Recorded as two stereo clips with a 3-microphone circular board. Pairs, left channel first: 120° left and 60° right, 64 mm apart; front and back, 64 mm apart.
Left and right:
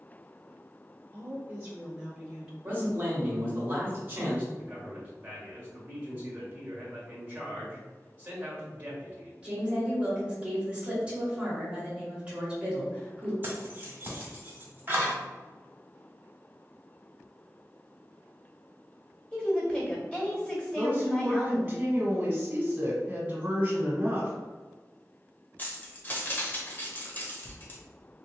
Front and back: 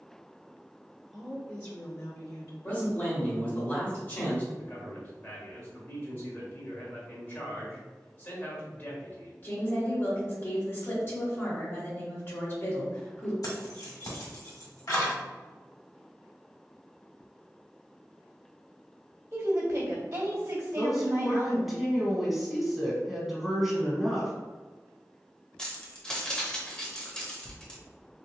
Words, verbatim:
President Landing was the last chance. The government, that is, the regency that Peter had left in charge, sent out deputies. James Andy Wilkins gave the slip to a farmer by the name of George Biddle, who... Give you the pick of any six stamps Those in my who are continually seasick had diversion enough.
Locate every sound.
1.1 s a woman speaking: 85° right, 1.0 m; by 2.5 s 30° left, 1.6 m
2.6 s a man speaking: 30° right, 1.7 m
4.5 s a man speaking: 20° right, 1.6 m
9.4 s a woman speaking: straight ahead, 1.5 m
13.4 s keys jangling: 5° right, 1.5 m
19.3 s a woman speaking: 175° right, 1.5 m
20.8 s a woman speaking: 95° right, 1.2 m
25.6 s keys jangling: 70° left, 0.8 m